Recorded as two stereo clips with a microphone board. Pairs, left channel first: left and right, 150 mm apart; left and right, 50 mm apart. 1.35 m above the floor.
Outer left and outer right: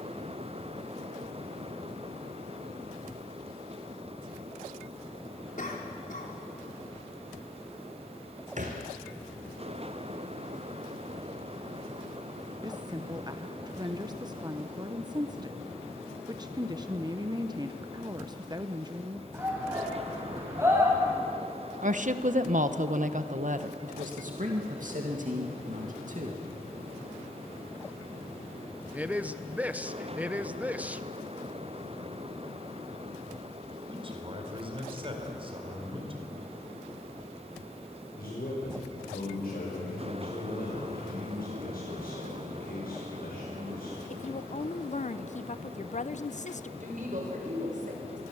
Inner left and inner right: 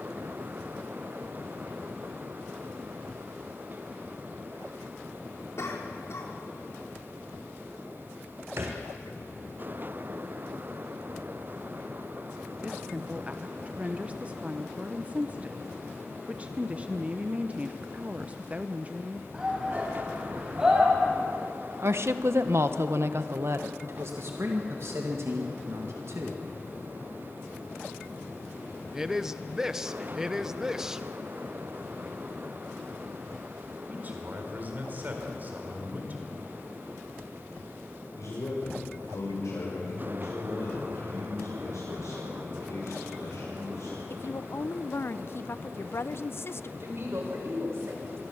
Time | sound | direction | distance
5.6 | a cough | 65° left (ahead or behind) | 4.5 m
8.6 | a thud | 55° right (ahead or behind) | 3.5 m
12.6 | a woman speaking | 30° right (ahead or behind) | 0.9 m
19.3 | a shout | 15° right (ahead or behind) | 7.5 m
21.8 | a woman speaking | 60° right (ahead or behind) | 1.2 m
23.8 | a man speaking | 60° right (ahead or behind) | 2 m
28.9 | a man speaking | 10° right (ahead or behind) | 1.0 m
33.8 | a man speaking | 35° right (ahead or behind) | 4.5 m
38.1 | a man speaking | 85° left | 6.5 m
44.1 | a woman speaking | 55° left (ahead or behind) | 0.7 m
46.8 | a woman speaking | 60° right (ahead or behind) | 6 m